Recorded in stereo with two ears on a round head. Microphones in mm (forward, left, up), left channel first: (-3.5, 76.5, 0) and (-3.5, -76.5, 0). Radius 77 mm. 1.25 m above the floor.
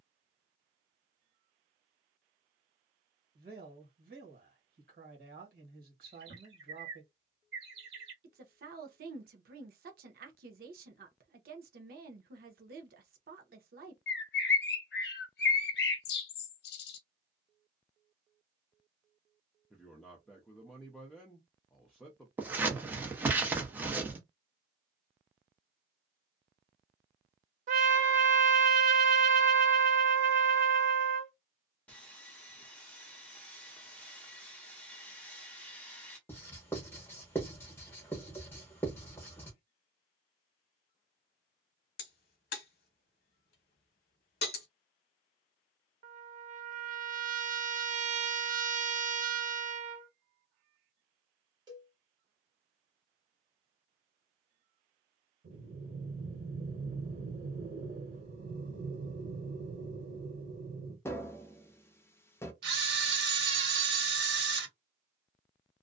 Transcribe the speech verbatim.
"Vil-villa!" he cried out in his excitement, dropping "It's a foul thing to bring such an accusation up against a man who has lived a spotless life." "If you're not back with the money by then, I'll set the..."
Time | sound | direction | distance
3.4 | a man speaking | 60° right (ahead or behind) | 1.4 m
6.0 | a bird | 75° right (ahead or behind) | 1.4 m
8.2 | a woman speaking | 60° right (ahead or behind) | 0.8 m
14.1 | a bird | 70° left (ahead or behind) | 0.6 m
19.7 | a man speaking | 5° left (ahead or behind) | 0.6 m
22.4 | scissors | 10° right (ahead or behind) | 0.6 m
27.7 | a trumpet | 50° right (ahead or behind) | 1.0 m
31.9 | sawing | 10° left (ahead or behind) | 0.9 m
36.3 | writing | 15° left (ahead or behind) | 0.9 m
42.0 | a crack | 65° left (ahead or behind) | 0.8 m
46.0 | a trumpet | 50° right (ahead or behind) | 0.5 m
51.7 | a cowbell | 25° right (ahead or behind) | 0.8 m
55.4 | breathing | 55° right (ahead or behind) | 1.6 m
61.0 | tapping | 15° left (ahead or behind) | 0.5 m
62.6 | a camera shutter | 75° right (ahead or behind) | 1.4 m